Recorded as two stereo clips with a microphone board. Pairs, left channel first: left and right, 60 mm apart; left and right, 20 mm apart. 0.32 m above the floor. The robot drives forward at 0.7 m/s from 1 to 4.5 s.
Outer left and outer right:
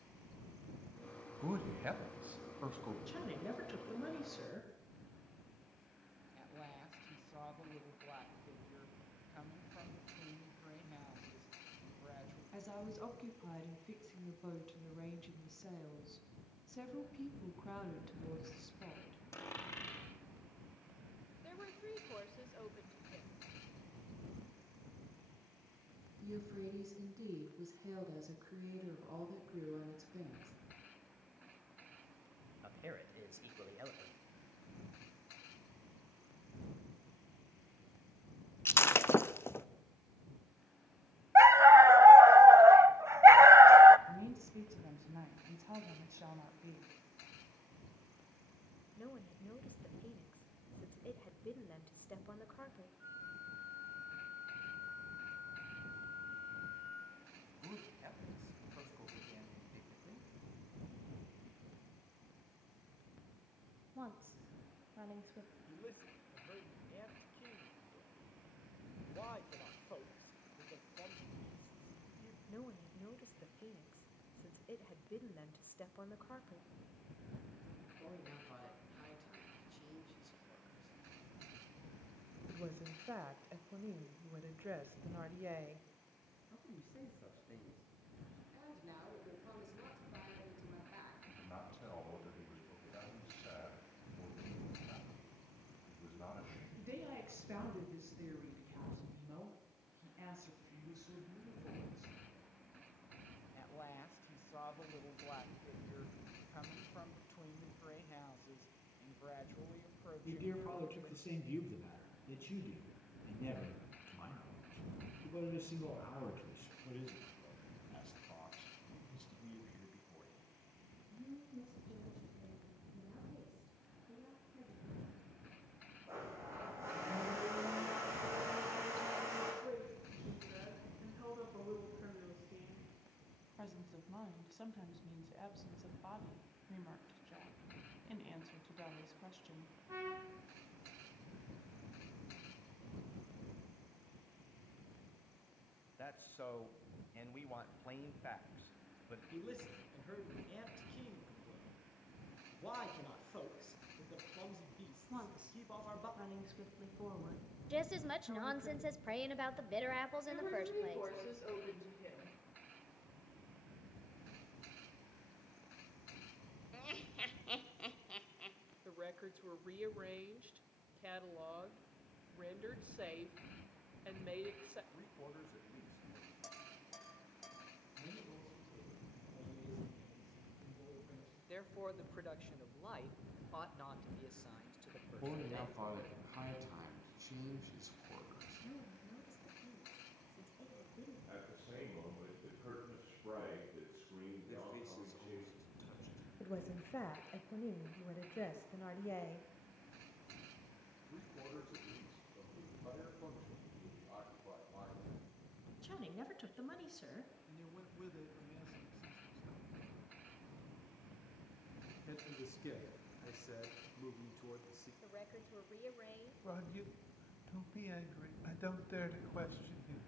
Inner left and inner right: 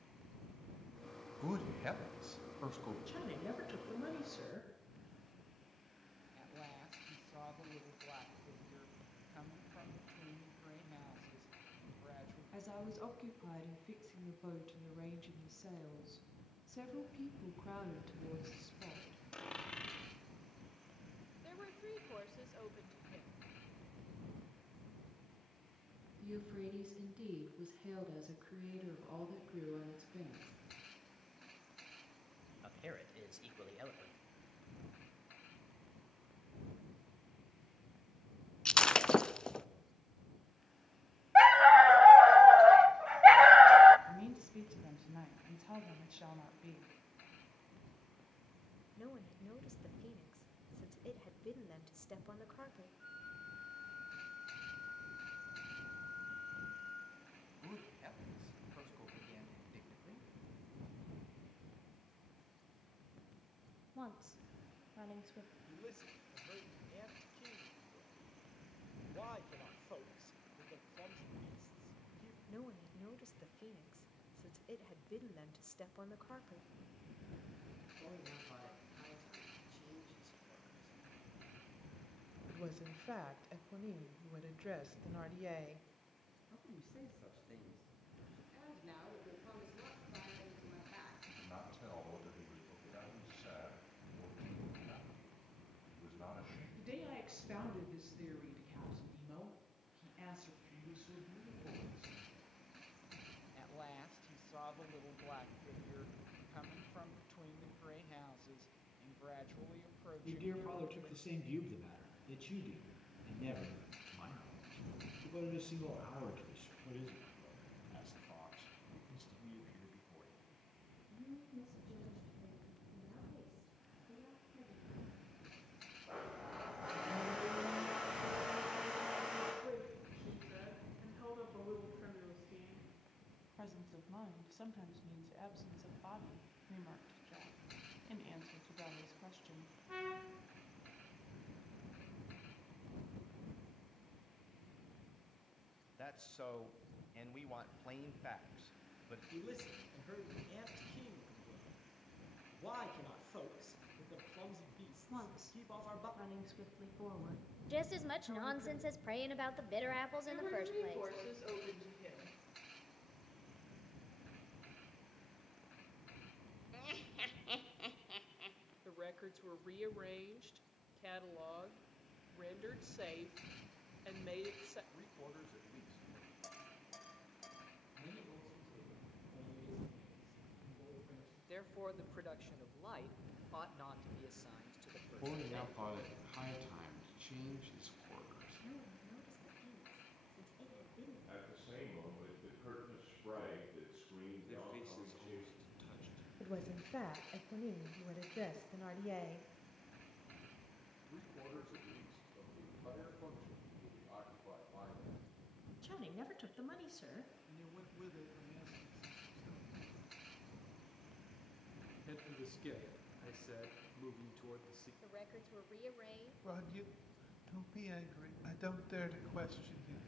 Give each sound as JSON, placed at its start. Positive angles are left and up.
{"t": 1.4, "sound": "a man speaking", "side_deg": -30, "distance_m": 1.8}
{"t": 3.1, "sound": "a woman speaking", "side_deg": 0, "distance_m": 4.5}
{"t": 6.3, "sound": "a woman speaking", "side_deg": -5, "distance_m": 2.0}
{"t": 12.5, "sound": "a woman speaking", "side_deg": 5, "distance_m": 3.0}
{"t": 19.3, "sound": "a dropped coin", "side_deg": 50, "distance_m": 4.5}
{"t": 21.4, "sound": "a woman speaking", "side_deg": 20, "distance_m": 0.9}
{"t": 26.2, "sound": "a woman speaking", "side_deg": -60, "distance_m": 5.0}
{"t": 32.6, "sound": "a man speaking", "side_deg": -40, "distance_m": 1.5}
{"t": 38.6, "sound": "breaking glass", "side_deg": 40, "distance_m": 0.6}
{"t": 41.4, "sound": "a dog barking", "side_deg": -50, "distance_m": 0.5}
{"t": 44.1, "sound": "a woman speaking", "side_deg": -50, "distance_m": 2.5}
{"t": 49.0, "sound": "a woman speaking", "side_deg": 25, "distance_m": 1.2}
{"t": 53.0, "sound": "a flute", "side_deg": -40, "distance_m": 6.5}
{"t": 57.6, "sound": "a man speaking", "side_deg": -50, "distance_m": 2.5}
{"t": 64.0, "sound": "a woman speaking", "side_deg": -35, "distance_m": 1.3}
{"t": 65.7, "sound": "a man speaking", "side_deg": 30, "distance_m": 1.2}
{"t": 72.5, "sound": "a woman speaking", "side_deg": 30, "distance_m": 1.1}
{"t": 78.0, "sound": "a man speaking", "side_deg": 0, "distance_m": 5.0}
{"t": 82.5, "sound": "a woman speaking", "side_deg": -35, "distance_m": 1.4}
{"t": 86.5, "sound": "a man speaking", "side_deg": 30, "distance_m": 5.0}
{"t": 88.5, "sound": "a man speaking", "side_deg": -70, "distance_m": 6.0}
{"t": 91.3, "sound": "a man speaking", "side_deg": 20, "distance_m": 9.5}
{"t": 96.8, "sound": "a woman speaking", "side_deg": -45, "distance_m": 6.0}
{"t": 100.6, "sound": "a man speaking", "side_deg": -75, "distance_m": 6.5}
{"t": 103.5, "sound": "a woman speaking", "side_deg": 40, "distance_m": 1.3}
{"t": 110.2, "sound": "a man speaking", "side_deg": 40, "distance_m": 7.0}
{"t": 116.8, "sound": "a man speaking", "side_deg": 10, "distance_m": 3.0}
{"t": 121.0, "sound": "a woman speaking", "side_deg": -30, "distance_m": 6.5}
{"t": 126.1, "sound": "a blender", "side_deg": -55, "distance_m": 9.5}
{"t": 129.6, "sound": "a woman speaking", "side_deg": -50, "distance_m": 4.0}
{"t": 133.6, "sound": "a woman speaking", "side_deg": 0, "distance_m": 2.5}
{"t": 139.9, "sound": "a trumpet", "side_deg": -60, "distance_m": 7.5}
{"t": 146.0, "sound": "a man speaking", "side_deg": 35, "distance_m": 1.3}
{"t": 149.3, "sound": "a man speaking", "side_deg": 15, "distance_m": 3.5}
{"t": 155.1, "sound": "a woman speaking", "side_deg": -20, "distance_m": 3.0}
{"t": 157.7, "sound": "a woman speaking", "side_deg": -10, "distance_m": 0.8}
{"t": 160.3, "sound": "a woman speaking", "side_deg": 45, "distance_m": 6.0}
{"t": 166.7, "sound": "laughter", "side_deg": 15, "distance_m": 1.3}
{"t": 168.8, "sound": "a woman speaking", "side_deg": -20, "distance_m": 1.0}
{"t": 174.9, "sound": "a man speaking", "side_deg": 45, "distance_m": 1.9}
{"t": 176.4, "sound": "dishes clattering", "side_deg": 0, "distance_m": 9.5}
{"t": 177.9, "sound": "a man speaking", "side_deg": 5, "distance_m": 7.0}
{"t": 181.5, "sound": "a man speaking", "side_deg": 15, "distance_m": 1.2}
{"t": 185.2, "sound": "a man speaking", "side_deg": -65, "distance_m": 3.0}
{"t": 188.6, "sound": "a woman speaking", "side_deg": 45, "distance_m": 5.5}
{"t": 191.3, "sound": "a man speaking", "side_deg": -55, "distance_m": 8.5}
{"t": 194.5, "sound": "a man speaking", "side_deg": 60, "distance_m": 4.0}
{"t": 196.4, "sound": "a woman speaking", "side_deg": 40, "distance_m": 1.4}
{"t": 201.1, "sound": "a man speaking", "side_deg": -15, "distance_m": 9.0}
{"t": 205.8, "sound": "a woman speaking", "side_deg": 5, "distance_m": 3.5}
{"t": 207.5, "sound": "a man speaking", "side_deg": 15, "distance_m": 3.0}
{"t": 212.1, "sound": "a man speaking", "side_deg": 50, "distance_m": 3.0}
{"t": 215.0, "sound": "a woman speaking", "side_deg": 35, "distance_m": 1.2}
{"t": 216.4, "sound": "a man speaking", "side_deg": 35, "distance_m": 1.9}